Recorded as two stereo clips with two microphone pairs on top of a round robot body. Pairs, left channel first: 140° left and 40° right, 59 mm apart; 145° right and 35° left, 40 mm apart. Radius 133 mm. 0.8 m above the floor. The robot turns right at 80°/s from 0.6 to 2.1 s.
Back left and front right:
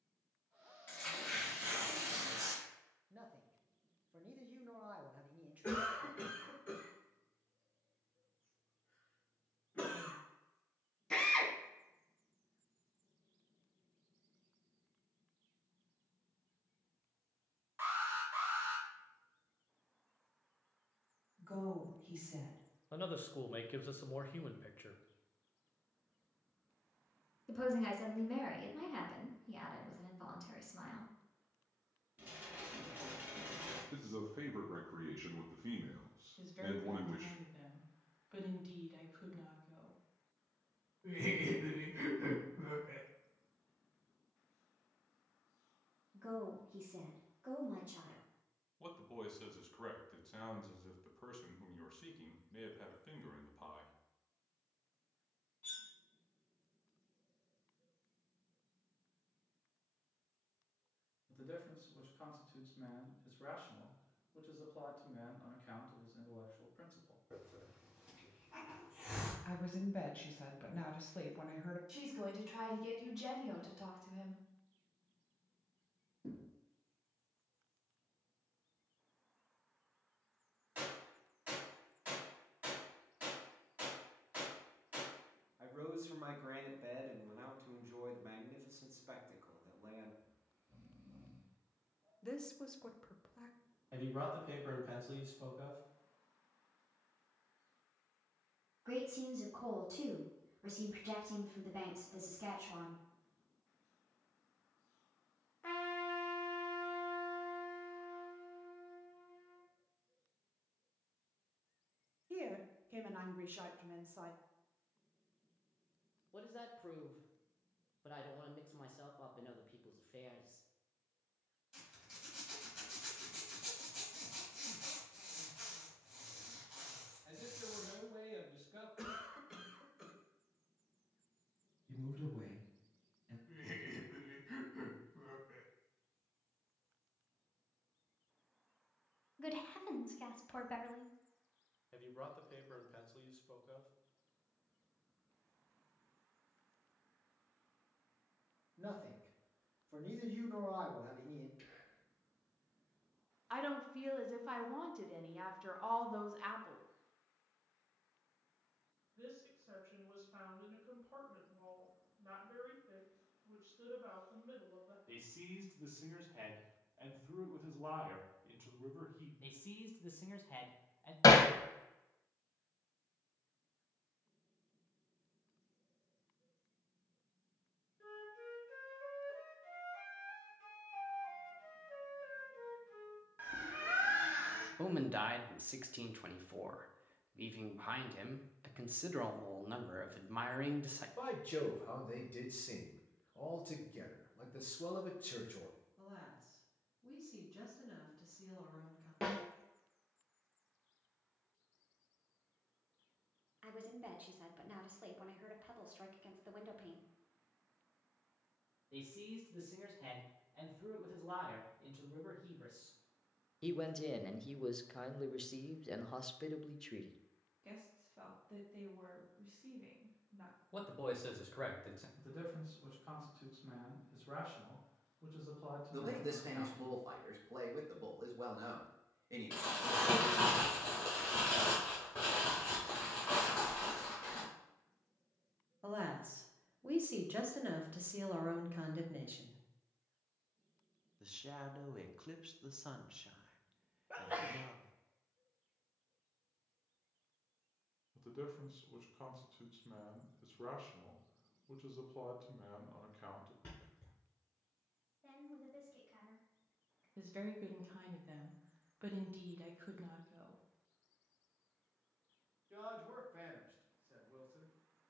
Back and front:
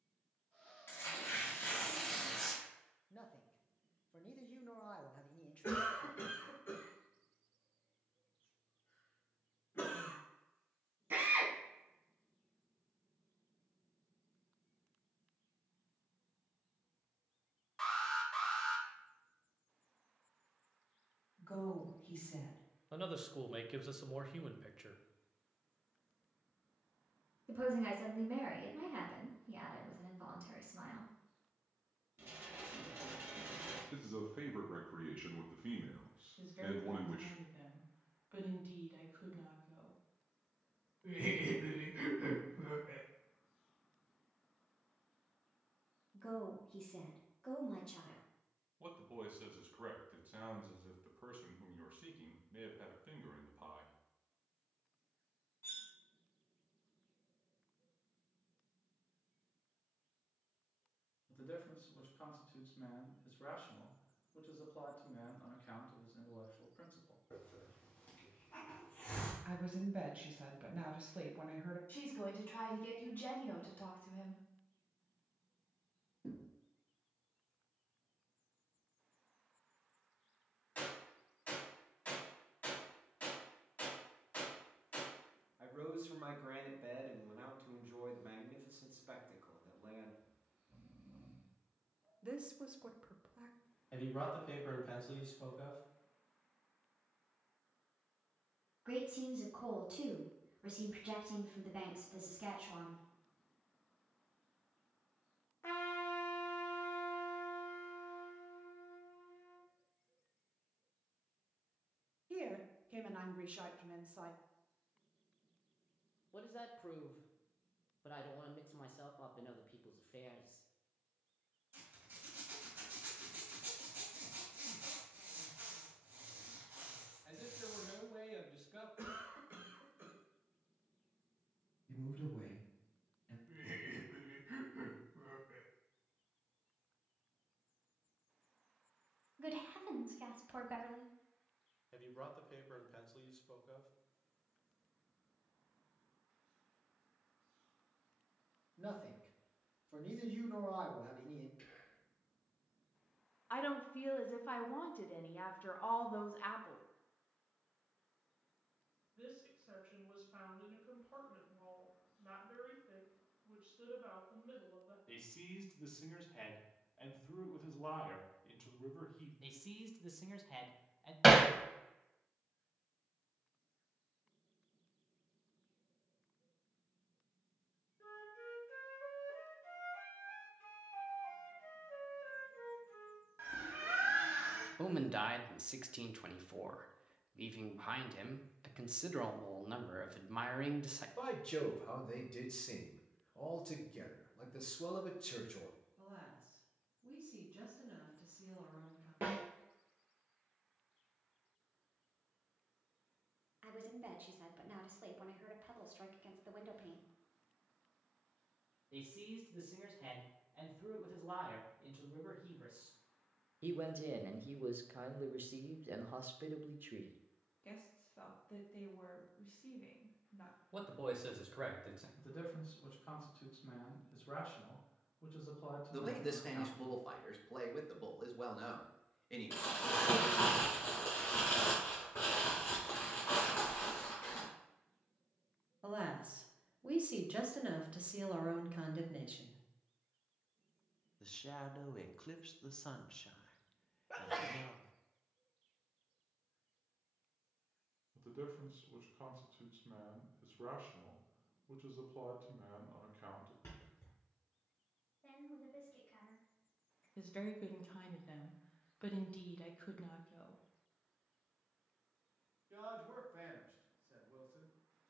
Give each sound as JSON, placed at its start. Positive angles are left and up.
{"t": 0.9, "sound": "tearing paper", "azimuth_deg": -170, "distance_m": 1.0}
{"t": 3.1, "sound": "a man speaking", "azimuth_deg": -105, "distance_m": 0.7}
{"t": 5.6, "sound": "a cough", "azimuth_deg": -160, "distance_m": 2.0}
{"t": 11.1, "sound": "a drill", "azimuth_deg": 60, "distance_m": 1.1}
{"t": 17.8, "sound": "an alarm", "azimuth_deg": -85, "distance_m": 1.6}
{"t": 21.4, "sound": "a woman speaking", "azimuth_deg": -110, "distance_m": 2.0}
{"t": 22.9, "sound": "a man speaking", "azimuth_deg": 110, "distance_m": 0.6}
{"t": 27.5, "sound": "a woman speaking", "azimuth_deg": 50, "distance_m": 1.8}
{"t": 32.2, "sound": "dishes clattering", "azimuth_deg": 15, "distance_m": 1.0}
{"t": 33.9, "sound": "a man speaking", "azimuth_deg": -20, "distance_m": 0.6}
{"t": 36.4, "sound": "a woman speaking", "azimuth_deg": 35, "distance_m": 1.8}
{"t": 41.0, "sound": "laughter", "azimuth_deg": -5, "distance_m": 1.8}
{"t": 46.1, "sound": "a woman speaking", "azimuth_deg": -100, "distance_m": 1.0}
{"t": 48.8, "sound": "a man speaking", "azimuth_deg": 60, "distance_m": 1.1}
{"t": 55.6, "sound": "cutlery clinking", "azimuth_deg": -165, "distance_m": 0.7}
{"t": 61.3, "sound": "a man speaking", "azimuth_deg": -165, "distance_m": 1.8}
{"t": 67.3, "sound": "a hiss", "azimuth_deg": -115, "distance_m": 1.7}
{"t": 69.5, "sound": "a woman speaking", "azimuth_deg": 80, "distance_m": 0.8}
{"t": 71.9, "sound": "a woman speaking", "azimuth_deg": -125, "distance_m": 2.0}
{"t": 76.2, "sound": "a thud", "azimuth_deg": -15, "distance_m": 0.8}
{"t": 80.8, "sound": "a gunshot", "azimuth_deg": -110, "distance_m": 2.0}
{"t": 85.6, "sound": "a man speaking", "azimuth_deg": 0, "distance_m": 1.0}
{"t": 90.2, "sound": "snoring", "azimuth_deg": 5, "distance_m": 1.7}
{"t": 92.2, "sound": "a woman speaking", "azimuth_deg": 70, "distance_m": 0.7}
{"t": 93.9, "sound": "a man speaking", "azimuth_deg": -100, "distance_m": 1.9}
{"t": 98.8, "sound": "a woman speaking", "azimuth_deg": -25, "distance_m": 1.8}
{"t": 105.6, "sound": "a trumpet", "azimuth_deg": -160, "distance_m": 0.5}
{"t": 112.3, "sound": "a woman speaking", "azimuth_deg": -5, "distance_m": 0.8}
{"t": 116.3, "sound": "a woman speaking", "azimuth_deg": -165, "distance_m": 0.6}
{"t": 121.7, "sound": "a zipper", "azimuth_deg": 35, "distance_m": 1.8}
{"t": 127.2, "sound": "a man speaking", "azimuth_deg": -40, "distance_m": 1.5}
{"t": 129.0, "sound": "a cough", "azimuth_deg": 40, "distance_m": 1.2}
{"t": 131.9, "sound": "a man speaking", "azimuth_deg": -105, "distance_m": 2.0}
{"t": 133.5, "sound": "laughter", "azimuth_deg": 50, "distance_m": 1.4}
{"t": 139.4, "sound": "a woman speaking", "azimuth_deg": 70, "distance_m": 0.9}
{"t": 141.9, "sound": "a man speaking", "azimuth_deg": 175, "distance_m": 0.9}
{"t": 148.8, "sound": "a man speaking", "azimuth_deg": -10, "distance_m": 1.5}
{"t": 151.6, "sound": "whispering", "azimuth_deg": -140, "distance_m": 1.0}
{"t": 153.5, "sound": "a woman speaking", "azimuth_deg": -120, "distance_m": 0.6}
{"t": 159.2, "sound": "a woman speaking", "azimuth_deg": -20, "distance_m": 1.7}
{"t": 165.1, "sound": "a man speaking", "azimuth_deg": -85, "distance_m": 1.3}
{"t": 169.4, "sound": "a man speaking", "azimuth_deg": 120, "distance_m": 0.8}
{"t": 171.2, "sound": "hammering", "azimuth_deg": 120, "distance_m": 0.5}
{"t": 178.0, "sound": "a flute", "azimuth_deg": -145, "distance_m": 0.8}
{"t": 183.4, "sound": "a bird", "azimuth_deg": 15, "distance_m": 0.8}
{"t": 184.8, "sound": "a man speaking", "azimuth_deg": -15, "distance_m": 0.6}
{"t": 191.2, "sound": "a man speaking", "azimuth_deg": 170, "distance_m": 0.8}
{"t": 196.0, "sound": "a woman speaking", "azimuth_deg": 45, "distance_m": 1.8}
{"t": 199.2, "sound": "a snare drum", "azimuth_deg": 50, "distance_m": 2.0}
{"t": 203.6, "sound": "a woman speaking", "azimuth_deg": 15, "distance_m": 1.0}
{"t": 208.9, "sound": "a man speaking", "azimuth_deg": 25, "distance_m": 1.7}
{"t": 213.6, "sound": "a man speaking", "azimuth_deg": 60, "distance_m": 0.5}
{"t": 217.6, "sound": "a woman speaking", "azimuth_deg": -105, "distance_m": 0.9}
{"t": 220.7, "sound": "a man speaking", "azimuth_deg": 80, "distance_m": 0.7}
{"t": 222.2, "sound": "a man speaking", "azimuth_deg": -120, "distance_m": 1.2}
{"t": 225.9, "sound": "a man speaking", "azimuth_deg": -70, "distance_m": 0.9}
{"t": 229.5, "sound": "crumpling", "azimuth_deg": -150, "distance_m": 1.0}
{"t": 235.8, "sound": "a woman speaking", "azimuth_deg": -5, "distance_m": 0.8}
{"t": 241.2, "sound": "a woman speaking", "azimuth_deg": -115, "distance_m": 0.6}
{"t": 244.1, "sound": "a sneeze", "azimuth_deg": -75, "distance_m": 0.8}
{"t": 248.2, "sound": "a man speaking", "azimuth_deg": 40, "distance_m": 0.8}
{"t": 253.6, "sound": "a thud", "azimuth_deg": -155, "distance_m": 0.7}
{"t": 255.2, "sound": "a woman speaking", "azimuth_deg": -105, "distance_m": 1.8}
{"t": 257.2, "sound": "a woman speaking", "azimuth_deg": -100, "distance_m": 0.6}
{"t": 262.7, "sound": "a man speaking", "azimuth_deg": 15, "distance_m": 1.3}